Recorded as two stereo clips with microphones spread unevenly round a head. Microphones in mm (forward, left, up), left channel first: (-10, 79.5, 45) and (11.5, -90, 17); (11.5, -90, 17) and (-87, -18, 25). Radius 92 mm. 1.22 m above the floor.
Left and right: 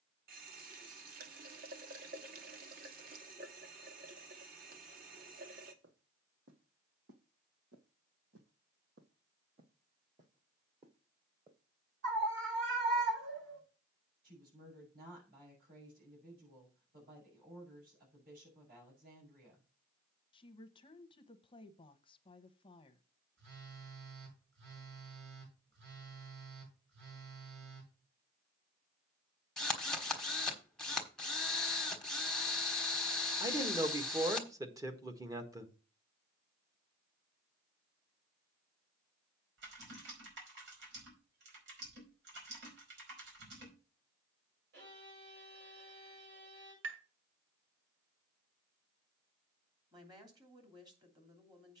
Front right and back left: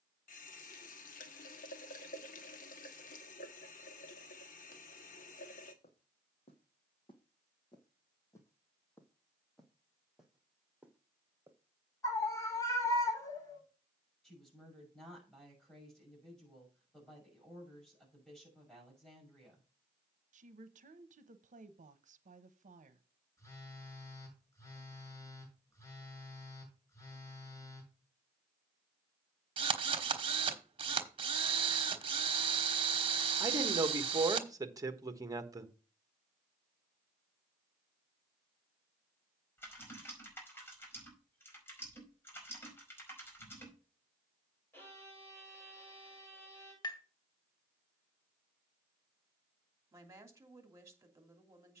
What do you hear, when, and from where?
0.3 s a running tap: 40° right, 1.4 m
5.8 s footsteps: 65° right, 2.5 m; by 11.6 s 150° right, 2.5 m
12.0 s a scream: 100° right, 6 m
14.2 s a woman speaking: 120° right, 6.5 m
20.3 s a woman speaking: 160° left, 0.9 m
23.4 s a phone buzzing: 105° right, 6.5 m
29.6 s a drill: straight behind, 1.3 m
33.4 s a man speaking: 155° right, 1.4 m
39.6 s typing on a keyboard: 110° right, 4.5 m
44.7 s a violin: 110° right, 7.5 m
46.8 s tapping: 90° right, 2.0 m
49.9 s a woman speaking: 150° right, 3 m